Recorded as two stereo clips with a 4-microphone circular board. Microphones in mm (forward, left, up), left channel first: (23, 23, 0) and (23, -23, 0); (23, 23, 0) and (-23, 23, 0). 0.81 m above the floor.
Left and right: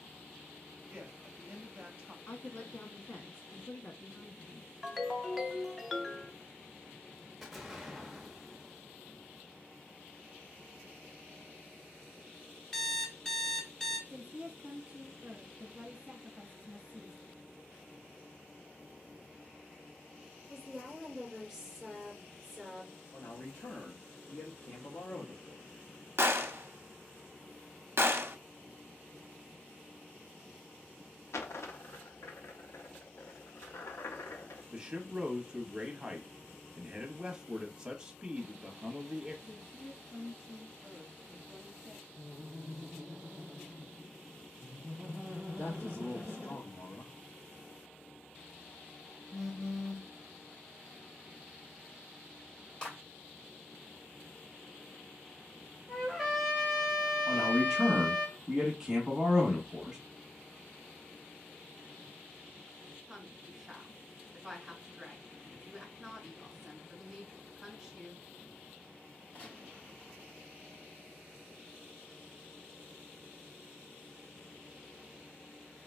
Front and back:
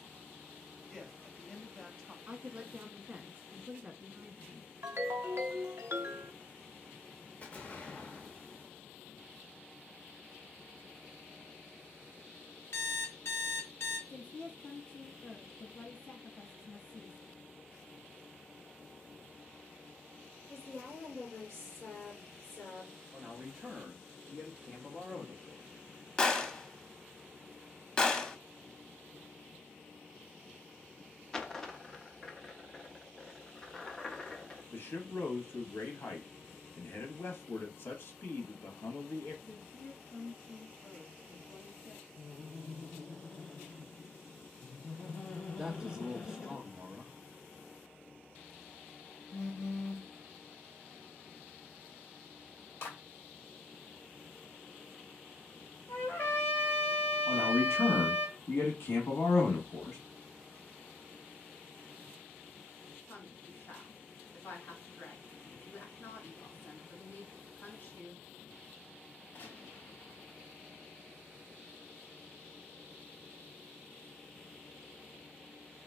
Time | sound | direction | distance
0.9 | a man speaking | 80° right | 0.9 m
2.3 | a woman speaking | 120° left | 1.2 m
4.8 | a ringtone | straight behind | 0.6 m
7.4 | an explosion | 5° right | 0.9 m
12.7 | an alarm clock | 10° left | 0.8 m
14.1 | a woman speaking | 50° right | 0.9 m
20.5 | a woman speaking | straight ahead | 2.5 m
23.1 | a man speaking | 75° left | 1.1 m
26.2 | a gunshot | 70° right | 0.6 m
31.3 | a dropped coin | 80° left | 0.6 m
34.7 | a man speaking | 15° right | 1.1 m
39.4 | a woman speaking | 5° right | 1.6 m
42.2 | laughter | 45° right | 0.8 m
45.6 | a man speaking | 110° left | 1.6 m
49.3 | a phone buzzing | 5° left | 0.8 m
52.8 | a clap | 30° left | 1.8 m
55.9 | a trumpet | straight ahead | 2.5 m
57.3 | a man speaking | 15° right | 1.2 m
63.1 | a woman speaking | 5° left | 2.5 m
69.3 | a gunshot | 35° left | 2.5 m